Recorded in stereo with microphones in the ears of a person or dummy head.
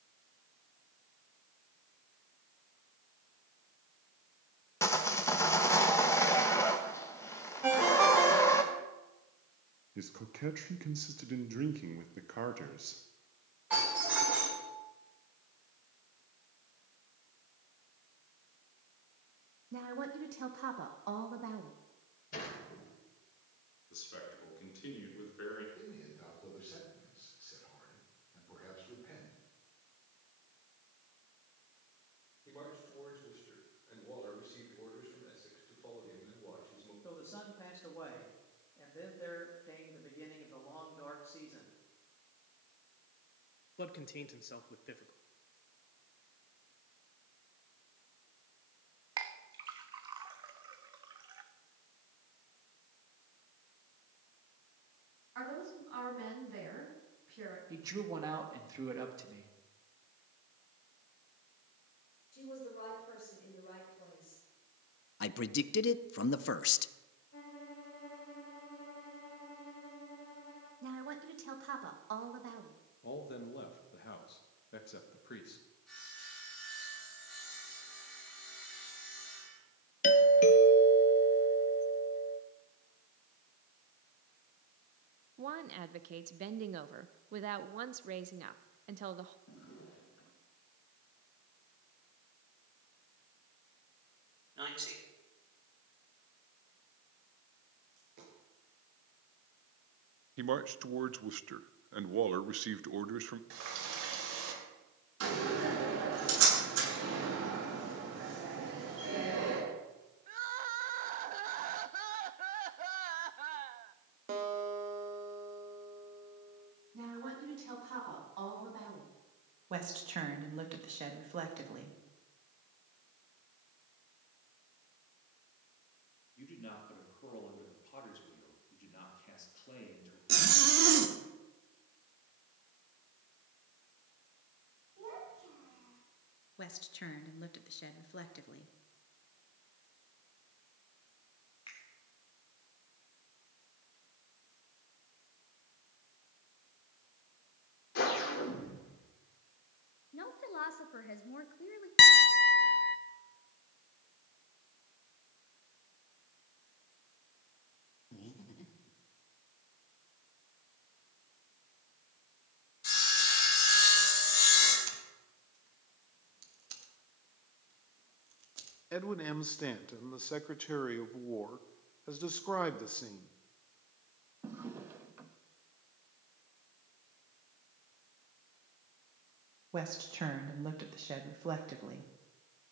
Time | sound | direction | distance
4.8 | sawing | 20° left (ahead or behind) | 1.0 m
7.6 | a ringtone | 20° right (ahead or behind) | 1.6 m
9.9 | a man speaking | 55° right (ahead or behind) | 0.7 m
13.7 | a doorbell | 15° right (ahead or behind) | 6 m
19.7 | a woman speaking | 55° right (ahead or behind) | 1.1 m
22.3 | a sliding door | 55° left (ahead or behind) | 3.5 m
23.9 | a man speaking | 65° left (ahead or behind) | 3 m
25.7 | a man speaking | 5° left (ahead or behind) | 5 m
32.5 | a man speaking | 10° left (ahead or behind) | 6 m
37.0 | a man speaking | 10° left (ahead or behind) | 2.5 m
43.8 | a man speaking | 40° left (ahead or behind) | 0.6 m
49.2 | a clink | 30° right (ahead or behind) | 1.1 m
55.4 | a woman speaking | 80° right | 9 m
57.7 | a man speaking | 15° right (ahead or behind) | 2 m
62.3 | a woman speaking | 45° left (ahead or behind) | 4.5 m
65.2 | a man speaking | 65° left (ahead or behind) | 0.6 m
67.3 | a violin | 65° left (ahead or behind) | 3 m
70.8 | a woman speaking | 75° right (ahead or behind) | 1.8 m
73.0 | a man speaking | 50° left (ahead or behind) | 1.4 m
75.9 | sawing | 5° right (ahead or behind) | 3 m
80.0 | a doorbell | 40° left (ahead or behind) | 0.9 m
85.4 | a woman speaking | 40° right (ahead or behind) | 0.5 m
89.5 | a drawer | 60° left (ahead or behind) | 2.5 m
94.6 | a man speaking | 35° right (ahead or behind) | 3 m
98.0 | a dropped coin | 70° right (ahead or behind) | 5.5 m
100.4 | a man speaking | 85° right | 0.7 m
103.5 | a running tap | 70° right (ahead or behind) | 4 m
105.2 | a door slam | 80° right | 8 m
110.3 | crying | 55° right (ahead or behind) | 0.5 m
114.3 | a guitar | 40° right (ahead or behind) | 1.8 m
116.9 | a woman speaking | 65° right (ahead or behind) | 8 m
119.7 | a woman speaking | 50° right (ahead or behind) | 1.9 m
126.4 | a man speaking | 45° left (ahead or behind) | 3 m
130.3 | a zipper | 55° right (ahead or behind) | 1.4 m
135.0 | a child speaking | 80° right | 4.5 m
136.6 | a woman speaking | 50° left (ahead or behind) | 0.7 m
141.7 | a finger snap | 25° left (ahead or behind) | 2.5 m
147.9 | a whoosh | 55° left (ahead or behind) | 1.5 m
150.1 | a woman speaking | 50° left (ahead or behind) | 0.8 m
152.0 | a piano | 40° left (ahead or behind) | 0.6 m
158.1 | breathing | 45° left (ahead or behind) | 1.2 m
162.8 | sawing | 60° left (ahead or behind) | 3 m
164.9 | scissors | 55° right (ahead or behind) | 2.5 m
168.9 | a man speaking | centre (ahead or behind) | 0.5 m
174.4 | a drawer | 10° right (ahead or behind) | 1.0 m
179.7 | a woman speaking | 20° right (ahead or behind) | 0.9 m